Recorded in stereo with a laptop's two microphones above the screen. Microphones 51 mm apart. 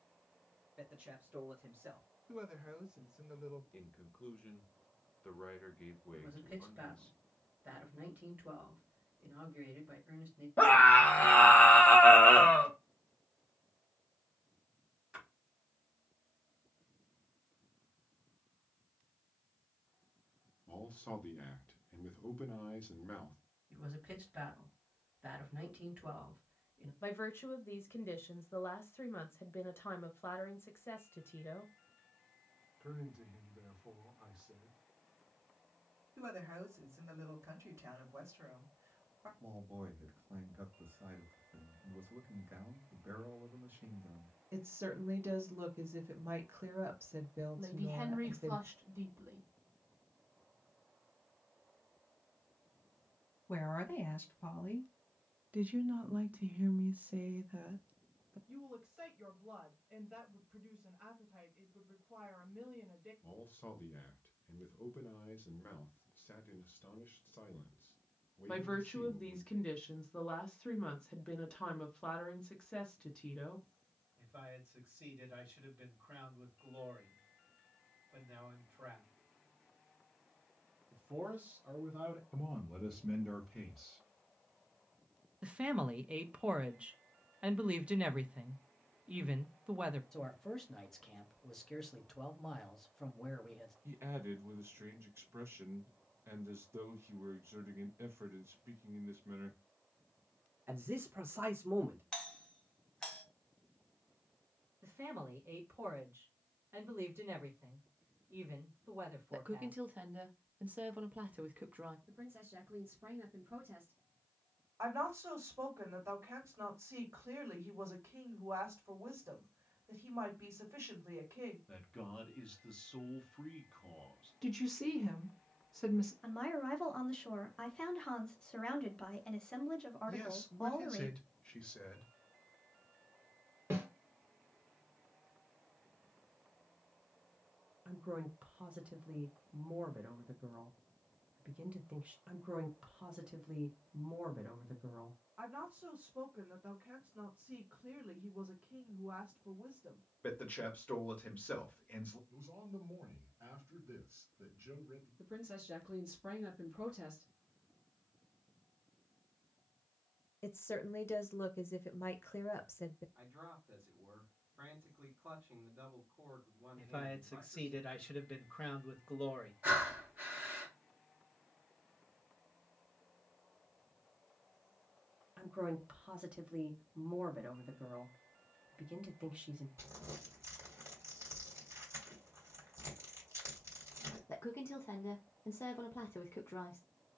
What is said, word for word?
Bet the chap stole it himself. To other house, it's in the little... In conclusion, the writer gave way to... It was a pitched battle, that of nineteen twelve, inaugurated by Ernest Nixon. Ah! All saw the act, and with open eyes and mouth. It was a pitched battle, that of nineteen twelve. In By virtue of these conditions, the last three months had been a time of flattering success to Tito. Turning to him, therefore, I said, "You other houses in the little country town of Westerham." A small boy had climbed up the side of the thing and was looking down the barrel of a machine gun. "It certainly does look as if it might clear up," said Bill to Lady Nora. Henry flushed they... deeply. "Where are they?" asked Polly. "Did you not like to hear me say that?" "You will excite your blood, and that would produce an appetite it would require a million a day." All saw the act, and with open eyes and mouth sat in astonished silence. By virtue of these conditions, the last three months had been a time of flattering success to Tito. If I had succeeded, I should have been crowned with glory. But now I'm trapped. The forests are without... Come on, let us mend our pace. The family ate porridge and believed in everything, even the weather. So our first night's camp was scarcely twelve miles from where we had... He added with a strange expression, and as though he were exerting an effort in speaking in this manner. At this precise moment... The family ate porridge and believed in everything, even the weather forecast. Cook until tender and serve on a platter with cooked rice. The Princess Jacqueline sprang up in protest. "I've not so spoken that thou canst not see clearly he was a king who asked for wisdom, that he might be sufficiently a king. That God is the sole free cause." "Did you see him?" said Miss... On my arrival on the shore, I found Hans surrounded by an assemblage of articles. "Yes, what is it?" she said. I'm growing positively morbid over the girl. I begin to think she... I'm growing positively morbid over the girl. "I've not so spoken that thou canst not see clearly he was a king who asked for wisdom." Bet the chap stole it himself. And it was on the morning after this that Joe read... The Princess Jacqueline sprang up in protest. "It certainly does look as if it might clear up," said Bill. I dropped, as it were, frantically clutching the double cord with one hand. If I had succeeded, I should have been crowned with glory. I'm growing positively morbid over the girl. I begin to think she's in... Let cook until tender and serve on a platter with cooked rice.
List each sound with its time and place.
0.8 s a man speaking: 15° right (ahead or behind), 1.0 m; by 2.1 s 55° right (ahead or behind), 1.3 m
2.3 s a woman speaking: 15° right (ahead or behind), 0.5 m
3.7 s a man speaking: 20° left (ahead or behind), 0.8 m
6.1 s a man speaking: 35° right (ahead or behind), 1.5 m
10.6 s a scream: 35° left (ahead or behind), 0.9 m
15.1 s a splash: 20° right (ahead or behind), 1.6 m
20.7 s a man speaking: 30° left (ahead or behind), 0.7 m
23.7 s a man speaking: 25° right (ahead or behind), 1.5 m
27.0 s a woman speaking: 50° left (ahead or behind), 0.7 m
32.8 s a man speaking: 20° right (ahead or behind), 1.1 m
36.2 s a woman speaking: 75° right (ahead or behind), 1.5 m
39.4 s a man speaking: 45° right (ahead or behind), 1.3 m
44.5 s a woman speaking: 55° right (ahead or behind), 1.0 m
47.6 s a woman speaking: 70° right (ahead or behind), 1.3 m
53.5 s a woman speaking: 40° left (ahead or behind), 0.9 m
55.5 s a woman speaking: 30° right (ahead or behind), 0.5 m
58.5 s a woman speaking: 15° right (ahead or behind), 1.3 m
63.2 s a man speaking: 40° left (ahead or behind), 0.8 m
68.5 s a woman speaking: 20° left (ahead or behind), 0.7 m
74.2 s a man speaking: 40° right (ahead or behind), 1.5 m
80.9 s a man speaking: 30° right (ahead or behind), 1.1 m
82.3 s a man speaking: centre (ahead or behind), 0.9 m
85.4 s a man speaking: 25° right (ahead or behind), 0.5 m
90.1 s a man speaking: 10° left (ahead or behind), 0.6 m
93.8 s a man speaking: 60° right (ahead or behind), 0.8 m
100.7 s a man speaking: 50° right (ahead or behind), 0.8 m
102.1 s a doorbell: 15° left (ahead or behind), 1.0 m
104.8 s a man speaking: 55° right (ahead or behind), 1.4 m
109.3 s a woman speaking: 35° right (ahead or behind), 0.7 m
112.1 s a woman speaking: 45° right (ahead or behind), 0.8 m
114.8 s a woman speaking: 75° right (ahead or behind), 1.6 m
121.7 s a man speaking: 20° left (ahead or behind), 0.8 m
124.4 s a woman speaking: 5° left (ahead or behind), 0.6 m
126.2 s a woman speaking: 15° left (ahead or behind), 0.7 m
130.1 s a man speaking: 20° left (ahead or behind), 0.9 m
133.7 s a snare drum: 55° right (ahead or behind), 1.5 m
137.8 s a woman speaking: 25° right (ahead or behind), 0.5 m
142.3 s a woman speaking: 15° right (ahead or behind), 0.6 m
145.4 s a woman speaking: 30° right (ahead or behind), 0.6 m
150.2 s a man speaking: 35° left (ahead or behind), 0.9 m
152.3 s a man speaking: 60° right (ahead or behind), 1.7 m
155.2 s a woman speaking: 15° right (ahead or behind), 1.4 m
160.4 s a woman speaking: 55° left (ahead or behind), 0.6 m
163.2 s a man speaking: 30° right (ahead or behind), 1.2 m
166.8 s a man speaking: 25° left (ahead or behind), 0.8 m
169.6 s breathing: 40° right (ahead or behind), 1.2 m
175.4 s a woman speaking: 20° right (ahead or behind), 1.0 m
179.8 s crumpling: 80° right, 1.5 m
184.3 s a woman speaking: 55° left (ahead or behind), 0.6 m